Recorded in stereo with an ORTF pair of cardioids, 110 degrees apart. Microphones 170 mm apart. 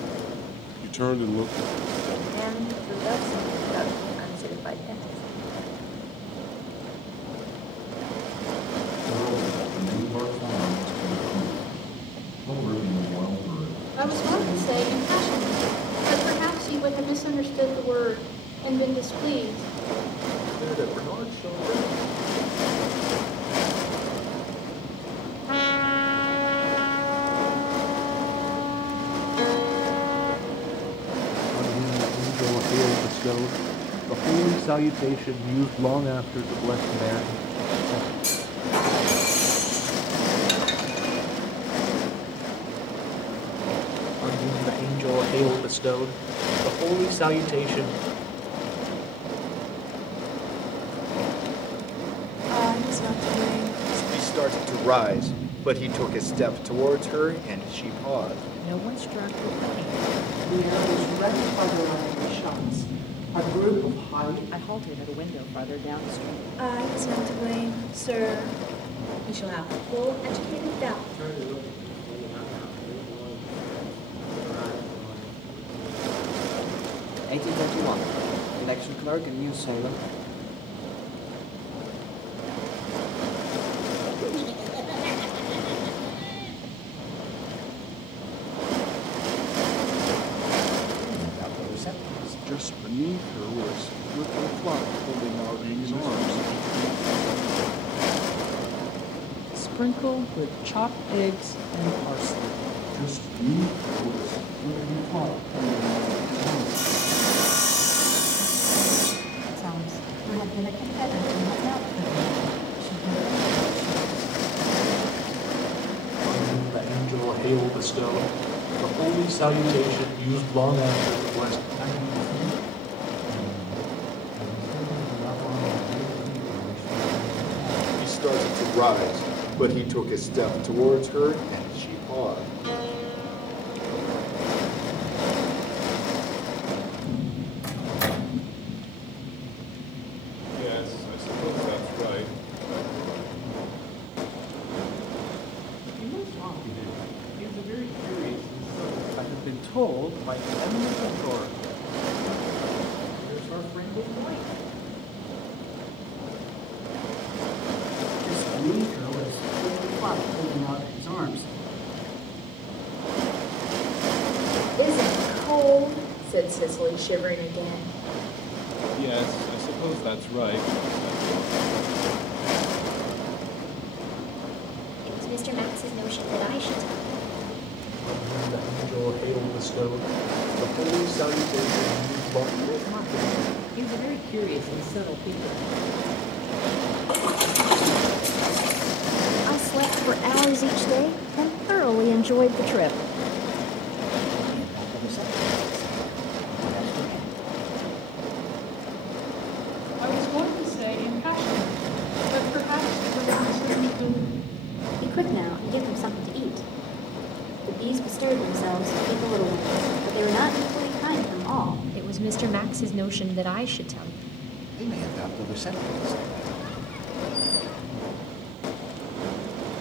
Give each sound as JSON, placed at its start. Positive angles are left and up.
{"t": 0.8, "sound": "a man speaking", "azimuth_deg": 50, "distance_m": 0.6}
{"t": 2.3, "sound": "a woman speaking", "azimuth_deg": 20, "distance_m": 3.0}
{"t": 9.0, "sound": "a man speaking", "azimuth_deg": 25, "distance_m": 9.5}
{"t": 14.0, "sound": "a woman speaking", "azimuth_deg": 30, "distance_m": 4.5}
{"t": 20.4, "sound": "a man speaking", "azimuth_deg": 30, "distance_m": 5.5}
{"t": 25.5, "sound": "a trumpet", "azimuth_deg": 30, "distance_m": 1.6}
{"t": 29.4, "sound": "a piano", "azimuth_deg": 60, "distance_m": 2.0}
{"t": 31.5, "sound": "a man speaking", "azimuth_deg": 10, "distance_m": 0.7}
{"t": 38.2, "sound": "a clunk", "azimuth_deg": 55, "distance_m": 6.0}
{"t": 40.5, "sound": "dishes clattering", "azimuth_deg": 40, "distance_m": 3.0}
{"t": 44.2, "sound": "a man speaking", "azimuth_deg": 10, "distance_m": 1.5}
{"t": 52.5, "sound": "a woman speaking", "azimuth_deg": 15, "distance_m": 3.5}
{"t": 54.1, "sound": "a man speaking", "azimuth_deg": -5, "distance_m": 1.0}
{"t": 58.6, "sound": "a woman speaking", "azimuth_deg": 45, "distance_m": 0.7}
{"t": 60.5, "sound": "a woman speaking", "azimuth_deg": 50, "distance_m": 7.5}
{"t": 64.5, "sound": "a woman speaking", "azimuth_deg": 50, "distance_m": 1.1}
{"t": 66.6, "sound": "a woman speaking", "azimuth_deg": 0, "distance_m": 3.0}
{"t": 69.3, "sound": "a woman speaking", "azimuth_deg": 5, "distance_m": 5.0}
{"t": 71.0, "sound": "a man speaking", "azimuth_deg": 5, "distance_m": 3.5}
{"t": 77.3, "sound": "a man speaking", "azimuth_deg": 30, "distance_m": 2.0}
{"t": 84.2, "sound": "laughter", "azimuth_deg": 0, "distance_m": 2.5}
{"t": 91.0, "sound": "a man speaking", "azimuth_deg": 20, "distance_m": 6.0}
{"t": 92.5, "sound": "a man speaking", "azimuth_deg": -5, "distance_m": 0.6}
{"t": 95.6, "sound": "a man speaking", "azimuth_deg": -20, "distance_m": 1.1}
{"t": 99.5, "sound": "a woman speaking", "azimuth_deg": 35, "distance_m": 0.6}
{"t": 102.9, "sound": "a man speaking", "azimuth_deg": 20, "distance_m": 8.0}
{"t": 106.7, "sound": "sawing", "azimuth_deg": 45, "distance_m": 2.5}
{"t": 109.6, "sound": "a woman speaking", "azimuth_deg": 20, "distance_m": 9.0}
{"t": 116.2, "sound": "a man speaking", "azimuth_deg": 40, "distance_m": 5.5}
{"t": 121.7, "sound": "a man speaking", "azimuth_deg": 20, "distance_m": 9.0}
{"t": 128.0, "sound": "a man speaking", "azimuth_deg": 25, "distance_m": 3.0}
{"t": 132.6, "sound": "a piano", "azimuth_deg": 50, "distance_m": 9.0}
{"t": 137.6, "sound": "a microwave", "azimuth_deg": 20, "distance_m": 4.5}
{"t": 140.5, "sound": "a man speaking", "azimuth_deg": 70, "distance_m": 5.0}
{"t": 146.0, "sound": "a man speaking", "azimuth_deg": 10, "distance_m": 3.5}
{"t": 149.2, "sound": "a man speaking", "azimuth_deg": 30, "distance_m": 1.5}
{"t": 153.2, "sound": "a man speaking", "azimuth_deg": 65, "distance_m": 3.0}
{"t": 158.2, "sound": "a man speaking", "azimuth_deg": 10, "distance_m": 4.5}
{"t": 164.8, "sound": "a woman speaking", "azimuth_deg": 25, "distance_m": 4.0}
{"t": 169.0, "sound": "a man speaking", "azimuth_deg": 40, "distance_m": 1.2}
{"t": 175.0, "sound": "a woman speaking", "azimuth_deg": 45, "distance_m": 5.0}
{"t": 178.0, "sound": "a man speaking", "azimuth_deg": 25, "distance_m": 4.0}
{"t": 182.6, "sound": "a man speaking", "azimuth_deg": 65, "distance_m": 1.8}
{"t": 187.1, "sound": "a splash", "azimuth_deg": 40, "distance_m": 3.0}
{"t": 189.5, "sound": "a woman speaking", "azimuth_deg": 45, "distance_m": 0.6}
{"t": 194.4, "sound": "a man speaking", "azimuth_deg": 50, "distance_m": 10.0}
{"t": 200.0, "sound": "a woman speaking", "azimuth_deg": 45, "distance_m": 9.5}
{"t": 203.3, "sound": "a cough", "azimuth_deg": 55, "distance_m": 4.0}
{"t": 205.0, "sound": "a woman speaking", "azimuth_deg": 30, "distance_m": 4.5}
{"t": 211.9, "sound": "a woman speaking", "azimuth_deg": -20, "distance_m": 0.9}
{"t": 214.8, "sound": "a man speaking", "azimuth_deg": 5, "distance_m": 2.0}
{"t": 216.2, "sound": "a squeak", "azimuth_deg": 10, "distance_m": 0.5}